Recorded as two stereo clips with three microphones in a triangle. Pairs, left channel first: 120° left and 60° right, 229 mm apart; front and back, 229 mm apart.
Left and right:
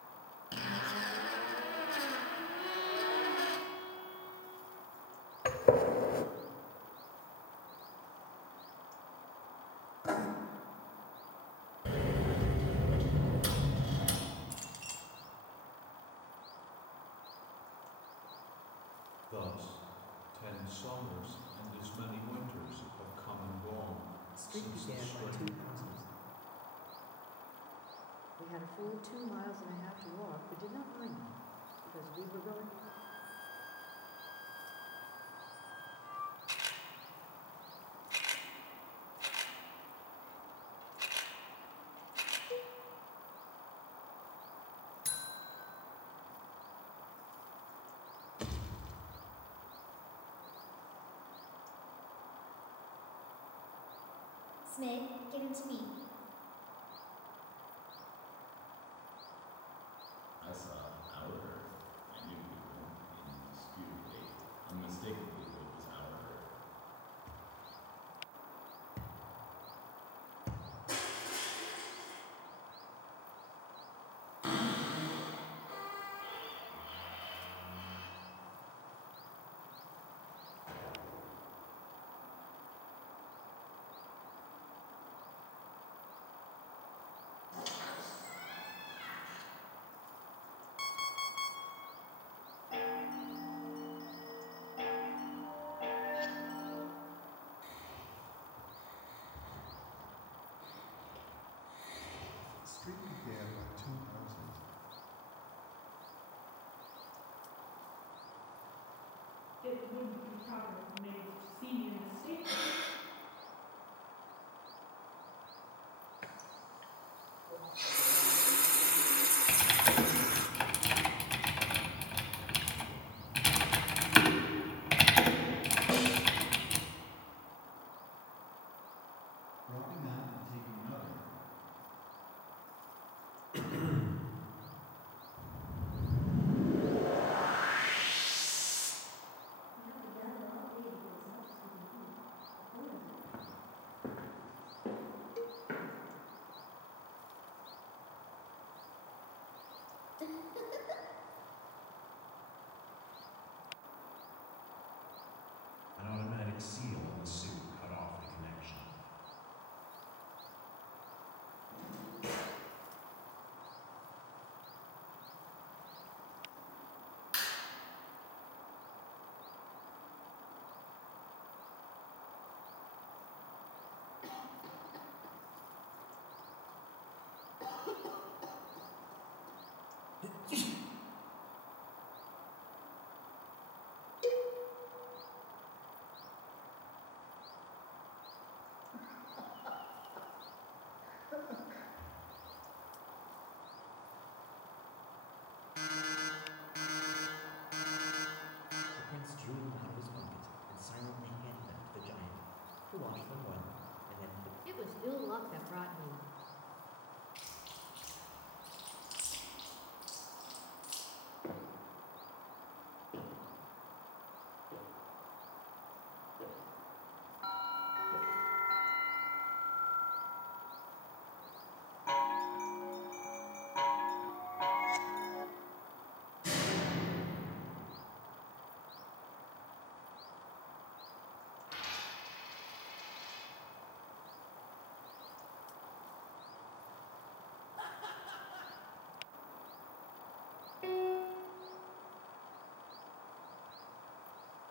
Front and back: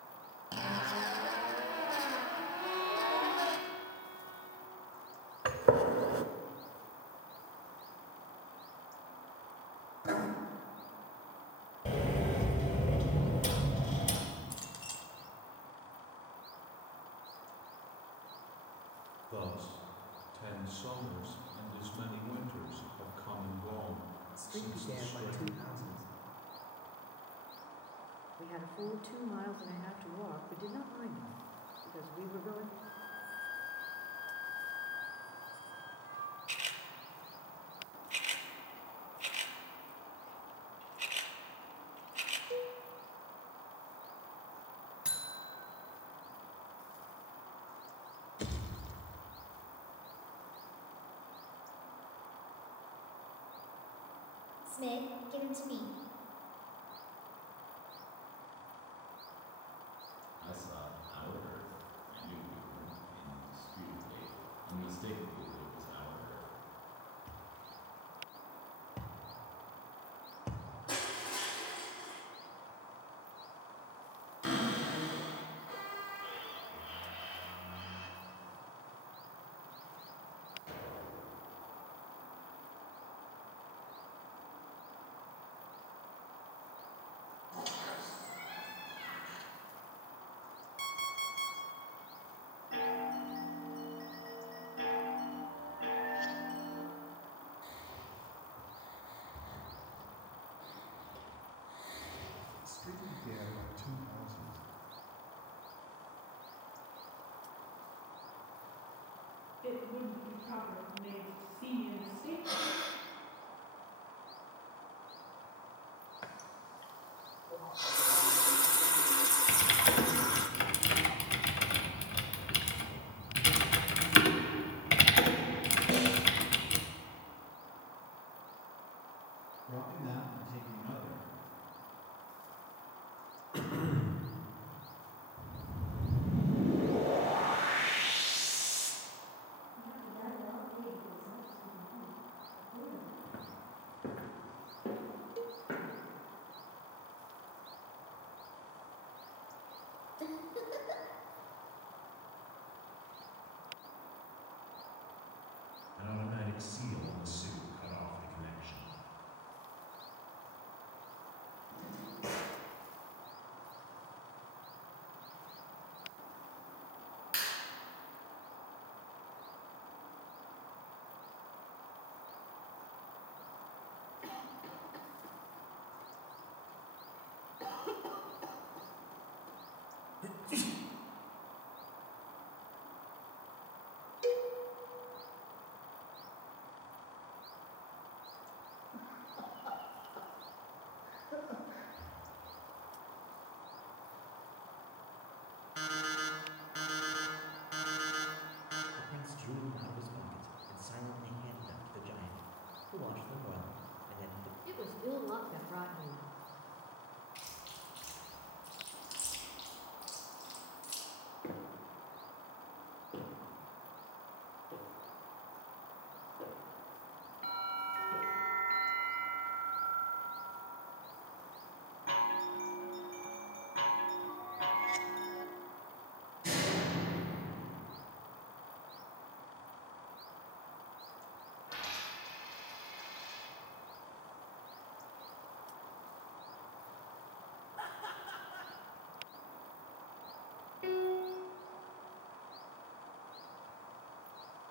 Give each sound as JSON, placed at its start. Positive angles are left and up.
{"t": 0.5, "sound": "a zipper", "azimuth_deg": 105, "distance_m": 1.1}
{"t": 2.6, "sound": "a violin", "azimuth_deg": 175, "distance_m": 1.8}
{"t": 5.5, "sound": "a gunshot", "azimuth_deg": 175, "distance_m": 0.5}
{"t": 10.0, "sound": "writing", "azimuth_deg": -150, "distance_m": 1.8}
{"t": 11.8, "sound": "a sliding door", "azimuth_deg": -55, "distance_m": 2.5}
{"t": 14.5, "sound": "a clink", "azimuth_deg": -55, "distance_m": 0.7}
{"t": 19.3, "sound": "a man speaking", "azimuth_deg": 135, "distance_m": 1.6}
{"t": 24.4, "sound": "a man speaking", "azimuth_deg": -70, "distance_m": 1.1}
{"t": 28.4, "sound": "a woman speaking", "azimuth_deg": 70, "distance_m": 0.8}
{"t": 32.8, "sound": "a flute", "azimuth_deg": -150, "distance_m": 0.6}
{"t": 36.5, "sound": "a camera shutter", "azimuth_deg": -135, "distance_m": 0.5}
{"t": 42.5, "sound": "a cowbell", "azimuth_deg": 155, "distance_m": 0.8}
{"t": 45.0, "sound": "a buzzer", "azimuth_deg": 95, "distance_m": 1.1}
{"t": 48.4, "sound": "a pop", "azimuth_deg": 25, "distance_m": 0.6}
{"t": 54.6, "sound": "a woman speaking", "azimuth_deg": 60, "distance_m": 1.9}
{"t": 60.4, "sound": "a man speaking", "azimuth_deg": 105, "distance_m": 4.0}
{"t": 67.3, "sound": "a thud", "azimuth_deg": -95, "distance_m": 1.1}
{"t": 70.9, "sound": "crushing", "azimuth_deg": 70, "distance_m": 3.5}
{"t": 74.4, "sound": "a cupboard door", "azimuth_deg": 20, "distance_m": 2.5}
{"t": 80.7, "sound": "an explosion", "azimuth_deg": 45, "distance_m": 1.5}
{"t": 87.5, "sound": "a squeak", "azimuth_deg": 115, "distance_m": 2.5}
{"t": 90.8, "sound": "an alarm clock", "azimuth_deg": -145, "distance_m": 1.7}
{"t": 92.7, "sound": "a chime", "azimuth_deg": -175, "distance_m": 2.5}
{"t": 97.6, "sound": "whispering", "azimuth_deg": 65, "distance_m": 1.4}
{"t": 102.7, "sound": "a man speaking", "azimuth_deg": 140, "distance_m": 1.4}
{"t": 109.6, "sound": "a woman speaking", "azimuth_deg": 60, "distance_m": 4.0}
{"t": 112.4, "sound": "breathing", "azimuth_deg": -65, "distance_m": 1.0}
{"t": 116.2, "sound": "a running tap", "azimuth_deg": -60, "distance_m": 0.6}
{"t": 119.5, "sound": "typing on a keyboard", "azimuth_deg": 30, "distance_m": 0.7}
{"t": 125.9, "sound": "a snare drum", "azimuth_deg": -150, "distance_m": 0.9}
{"t": 129.7, "sound": "a man speaking", "azimuth_deg": 80, "distance_m": 3.5}
{"t": 133.5, "sound": "throat clearing", "azimuth_deg": -50, "distance_m": 1.4}
{"t": 135.4, "sound": "a whoosh", "azimuth_deg": 115, "distance_m": 3.5}
{"t": 139.8, "sound": "a woman speaking", "azimuth_deg": 105, "distance_m": 2.5}
{"t": 143.2, "sound": "footsteps", "azimuth_deg": 30, "distance_m": 2.5}
{"t": 145.4, "sound": "a cowbell", "azimuth_deg": 120, "distance_m": 0.6}
{"t": 150.2, "sound": "a giggle", "azimuth_deg": 60, "distance_m": 1.2}
{"t": 156.0, "sound": "a man speaking", "azimuth_deg": 160, "distance_m": 2.5}
{"t": 161.7, "sound": "a drawer", "azimuth_deg": 75, "distance_m": 2.5}
{"t": 167.3, "sound": "a clap", "azimuth_deg": 50, "distance_m": 3.5}
{"t": 174.2, "sound": "a cough", "azimuth_deg": 115, "distance_m": 0.8}
{"t": 180.2, "sound": "a sneeze", "azimuth_deg": -105, "distance_m": 0.9}
{"t": 184.2, "sound": "a cowbell", "azimuth_deg": -170, "distance_m": 1.1}
{"t": 188.9, "sound": "laughter", "azimuth_deg": 35, "distance_m": 1.2}
{"t": 192.0, "sound": "breathing", "azimuth_deg": -80, "distance_m": 1.1}
{"t": 195.8, "sound": "an alarm clock", "azimuth_deg": -15, "distance_m": 1.2}
{"t": 199.0, "sound": "a man speaking", "azimuth_deg": 150, "distance_m": 1.3}
{"t": 204.7, "sound": "a woman speaking", "azimuth_deg": -140, "distance_m": 0.8}
{"t": 207.3, "sound": "chewing", "azimuth_deg": 25, "distance_m": 2.5}
{"t": 211.4, "sound": "footsteps", "azimuth_deg": 40, "distance_m": 2.0}
{"t": 217.4, "sound": "a bell", "azimuth_deg": -135, "distance_m": 1.5}
{"t": 222.1, "sound": "a chime", "azimuth_deg": -160, "distance_m": 0.6}
{"t": 226.4, "sound": "a door slam", "azimuth_deg": 135, "distance_m": 1.9}
{"t": 231.7, "sound": "a dropped coin", "azimuth_deg": 75, "distance_m": 4.5}
{"t": 237.8, "sound": "laughter", "azimuth_deg": -60, "distance_m": 1.4}
{"t": 240.8, "sound": "a piano", "azimuth_deg": -140, "distance_m": 1.6}